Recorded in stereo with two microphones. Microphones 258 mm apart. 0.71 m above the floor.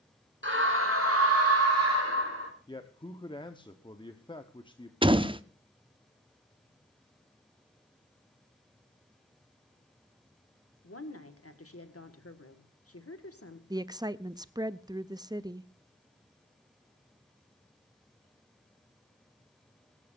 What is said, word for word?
Yet who could answer for the effect which the One night, after she had gone to her room, she heard her son. The excitement spread through the city.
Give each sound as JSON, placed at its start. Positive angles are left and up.
{"t": 0.4, "sound": "a scream", "side_deg": -45, "distance_m": 3.0}
{"t": 2.7, "sound": "a man speaking", "side_deg": 20, "distance_m": 1.0}
{"t": 5.0, "sound": "a door slam", "side_deg": -20, "distance_m": 0.7}
{"t": 10.8, "sound": "a woman speaking", "side_deg": 60, "distance_m": 1.7}
{"t": 13.7, "sound": "a woman speaking", "side_deg": -15, "distance_m": 0.6}